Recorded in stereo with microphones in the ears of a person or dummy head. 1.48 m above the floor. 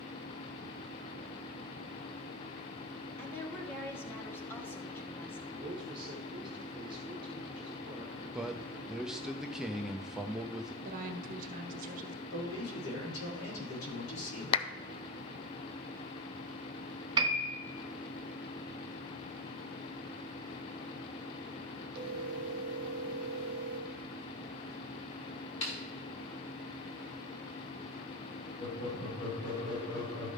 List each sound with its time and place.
3.2 s a woman speaking: 15° left (ahead or behind), 1.4 m
5.5 s a man speaking: 25° right (ahead or behind), 1.5 m
8.3 s a man speaking: 5° right (ahead or behind), 0.7 m
10.8 s a woman speaking: 45° right (ahead or behind), 1.3 m
12.3 s a man speaking: 85° left, 4.5 m
14.5 s a clap: 35° left (ahead or behind), 0.5 m
17.2 s a piano: 25° right (ahead or behind), 0.9 m
21.9 s a phone ringing: 30° right (ahead or behind), 1.4 m
25.6 s a snare drum: 35° left (ahead or behind), 1.6 m
28.6 s laughter: 60° left (ahead or behind), 3.5 m